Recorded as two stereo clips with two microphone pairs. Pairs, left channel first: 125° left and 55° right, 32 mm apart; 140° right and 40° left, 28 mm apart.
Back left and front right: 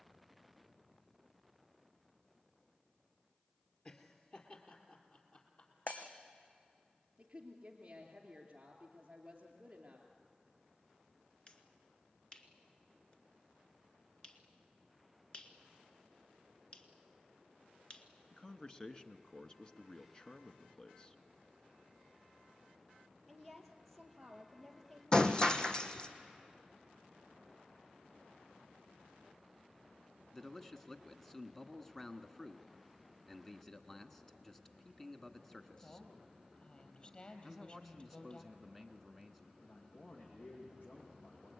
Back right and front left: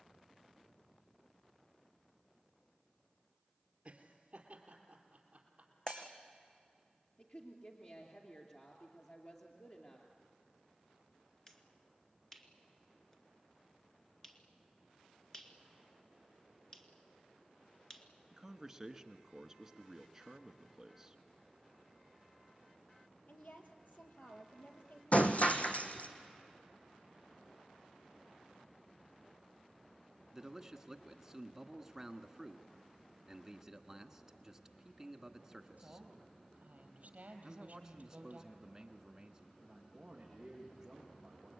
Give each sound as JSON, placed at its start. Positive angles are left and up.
{"t": 3.9, "sound": "laughter", "azimuth_deg": 85, "distance_m": 3.0}
{"t": 5.9, "sound": "breaking glass", "azimuth_deg": 155, "distance_m": 2.5}
{"t": 7.2, "sound": "a woman speaking", "azimuth_deg": -115, "distance_m": 2.5}
{"t": 11.5, "sound": "a finger snap", "azimuth_deg": 160, "distance_m": 1.8}
{"t": 18.3, "sound": "a man speaking", "azimuth_deg": 105, "distance_m": 1.2}
{"t": 23.3, "sound": "a woman speaking", "azimuth_deg": -155, "distance_m": 2.5}
{"t": 25.1, "sound": "breaking glass", "azimuth_deg": -175, "distance_m": 1.7}
{"t": 30.3, "sound": "a man speaking", "azimuth_deg": 80, "distance_m": 1.3}
{"t": 35.8, "sound": "a woman speaking", "azimuth_deg": 75, "distance_m": 3.5}
{"t": 37.4, "sound": "a man speaking", "azimuth_deg": 60, "distance_m": 1.0}
{"t": 39.6, "sound": "a man speaking", "azimuth_deg": 120, "distance_m": 7.5}